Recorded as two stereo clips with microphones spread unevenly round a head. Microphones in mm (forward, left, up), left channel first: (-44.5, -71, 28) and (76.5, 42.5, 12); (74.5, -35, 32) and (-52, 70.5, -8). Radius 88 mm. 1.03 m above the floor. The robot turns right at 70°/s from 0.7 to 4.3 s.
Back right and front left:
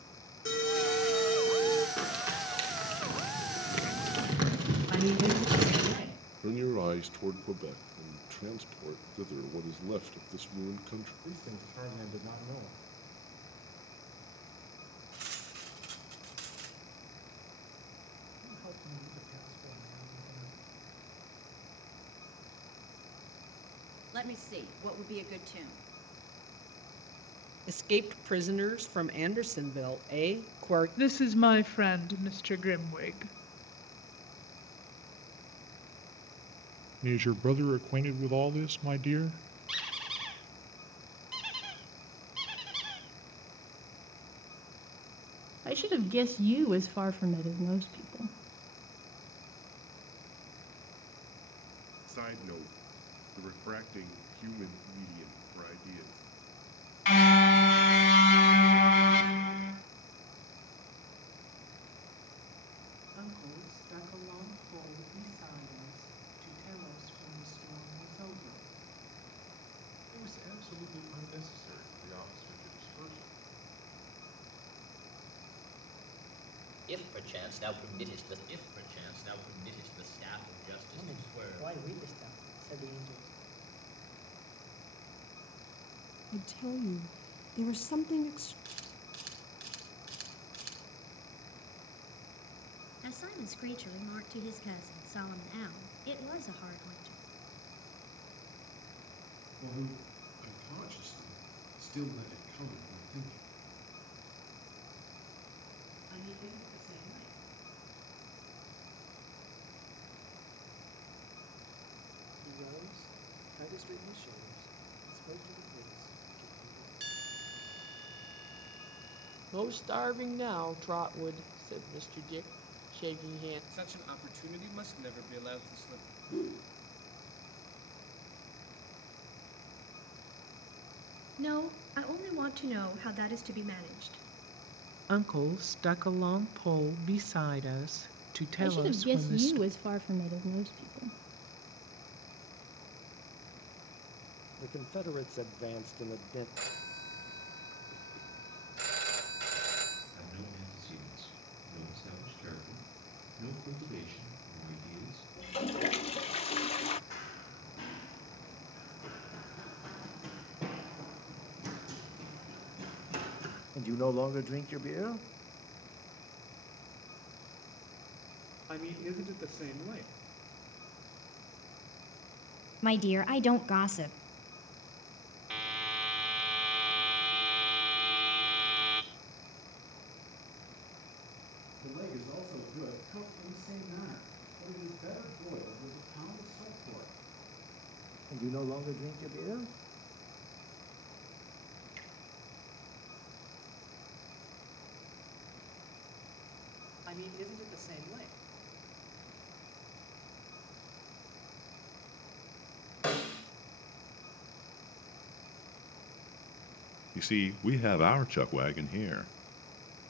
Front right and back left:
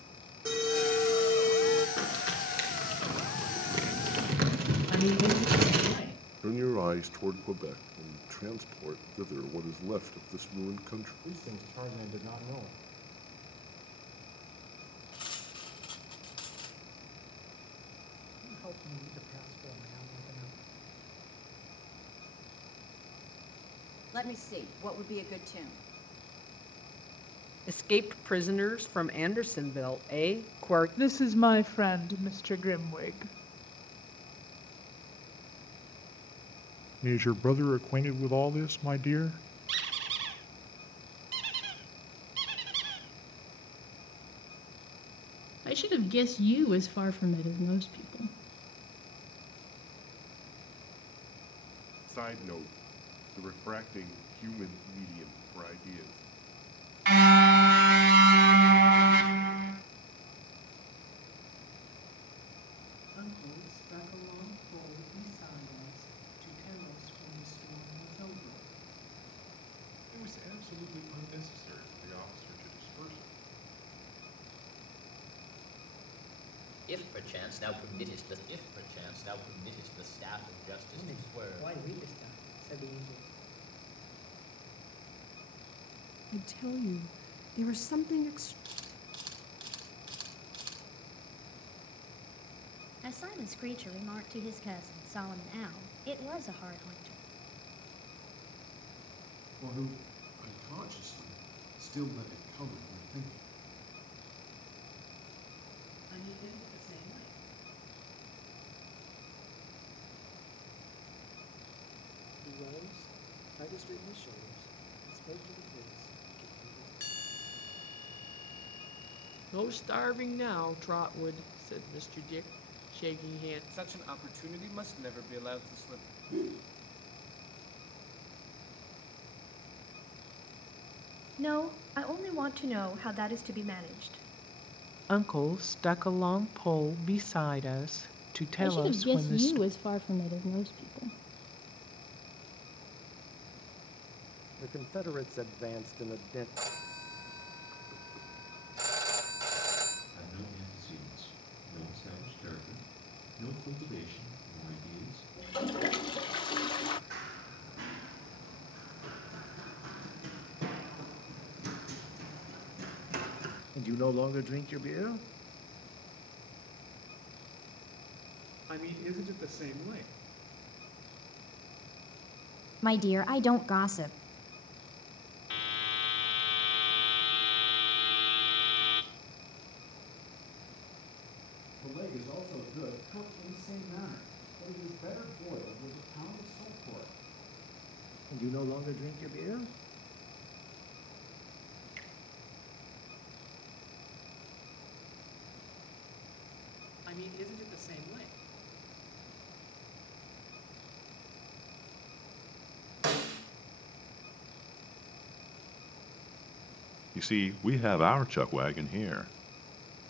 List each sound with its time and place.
0.5 s an alarm: 140° right, 3.5 m; by 1.9 s 60° right, 3.5 m
2.0 s crumpling: 55° right, 6.5 m; by 5.9 s 110° left, 6.5 m
4.9 s a man speaking: 15° left, 6.5 m
6.4 s a man speaking: 80° left, 0.9 m
11.2 s a man speaking: 85° left, 3 m
15.1 s cutlery clinking: 20° left, 1.4 m
18.4 s a man speaking: 50° left, 3.5 m
24.1 s a woman speaking: 35° left, 2 m
27.7 s a woman speaking: 50° left, 0.7 m
31.0 s a woman speaking: 115° right, 0.7 m
37.0 s a man speaking: 45° left, 0.5 m
39.7 s a squeak: 130° left, 1.8 m
45.6 s a woman speaking: 30° right, 0.8 m
52.1 s a man speaking: 45° left, 1.8 m
57.0 s a car horn: 175° left, 4.5 m
63.1 s a woman speaking: 5° left, 9 m
70.1 s a man speaking: 110° left, 5 m
76.9 s a man speaking: 5° right, 5.5 m
78.5 s a man speaking: 70° left, 6 m
80.9 s a man speaking: 5° right, 6 m
86.3 s a woman speaking: 80° right, 0.5 m
88.7 s a camera shutter: 80° left, 6 m
93.0 s a woman speaking: 140° right, 1.4 m
99.6 s a man speaking: 70° left, 7.5 m
106.1 s a man speaking: 25° left, 7.5 m
112.4 s a man speaking: 15° left, 2 m
117.0 s a bell: 35° left, 3.5 m
119.5 s a woman speaking: 15° right, 0.8 m
123.7 s a man speaking: 65° left, 2 m
126.3 s a whoosh: 160° left, 4.5 m
131.4 s a woman speaking: 65° left, 2 m
135.1 s a woman speaking: 45° left, 0.8 m
138.6 s a woman speaking: 25° left, 0.6 m
144.6 s a man speaking: 130° right, 0.7 m
146.6 s a phone ringing: 70° left, 3 m
150.1 s a man speaking: 30° left, 10 m
155.4 s a toilet flushing: 90° right, 0.5 m
157.1 s running footsteps: 175° left, 3 m; by 163.6 s 100° left, 3.5 m
163.8 s a man speaking: 60° right, 1.0 m
168.7 s a man speaking: 125° left, 2.5 m
172.8 s a woman speaking: 115° right, 0.7 m
175.5 s a buzzer: 40° right, 1.7 m
181.8 s a man speaking: 25° left, 9.5 m
188.3 s a man speaking: 20° right, 1.3 m
192.0 s a finger snap: 100° left, 5 m
197.1 s a man speaking: 25° right, 3 m
203.0 s a snare drum: 140° left, 5.5 m
207.2 s a man speaking: 140° right, 0.6 m